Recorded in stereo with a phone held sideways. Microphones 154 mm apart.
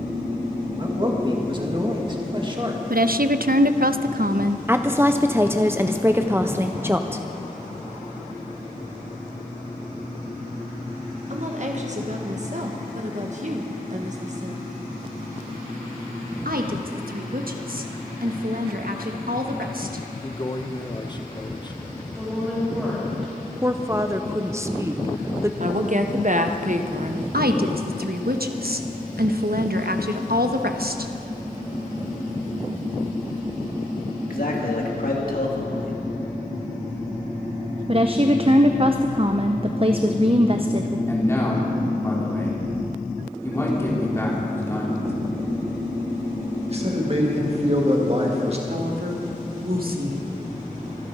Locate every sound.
0.8 s a man speaking: 30° right (ahead or behind), 2 m
2.9 s a woman speaking: 70° right (ahead or behind), 0.6 m
4.7 s a woman speaking: 15° right (ahead or behind), 0.5 m
11.3 s a woman speaking: 50° right (ahead or behind), 1.2 m
16.4 s a woman speaking: 70° right (ahead or behind), 1.3 m
20.2 s a man speaking: 30° left (ahead or behind), 1.1 m
22.1 s a woman speaking: centre (ahead or behind), 6 m
23.6 s a woman speaking: 20° right (ahead or behind), 0.6 m
25.6 s a woman speaking: 55° right (ahead or behind), 0.9 m
27.3 s a woman speaking: 85° right, 1.0 m
34.2 s a man speaking: 70° left (ahead or behind), 2.5 m
37.9 s a woman speaking: 40° right (ahead or behind), 0.6 m
41.1 s a man speaking: 15° left (ahead or behind), 3.5 m
46.7 s a man speaking: 40° right (ahead or behind), 1.6 m
48.7 s a woman speaking: 75° right (ahead or behind), 2.0 m